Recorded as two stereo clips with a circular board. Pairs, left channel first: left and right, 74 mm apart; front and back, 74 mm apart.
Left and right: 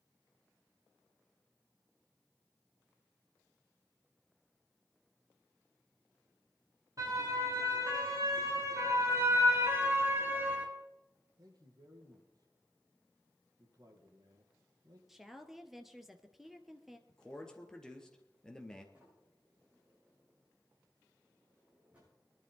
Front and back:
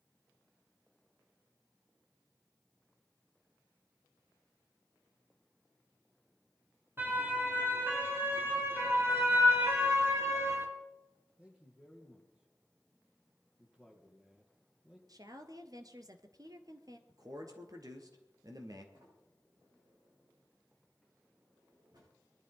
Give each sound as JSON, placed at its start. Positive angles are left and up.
{"t": 7.0, "sound": "a siren", "azimuth_deg": -120, "distance_m": 5.5}
{"t": 11.4, "sound": "a man speaking", "azimuth_deg": -105, "distance_m": 4.0}
{"t": 15.1, "sound": "a woman speaking", "azimuth_deg": -175, "distance_m": 1.7}
{"t": 17.1, "sound": "a man speaking", "azimuth_deg": 170, "distance_m": 2.5}
{"t": 18.9, "sound": "a sliding door", "azimuth_deg": -160, "distance_m": 9.0}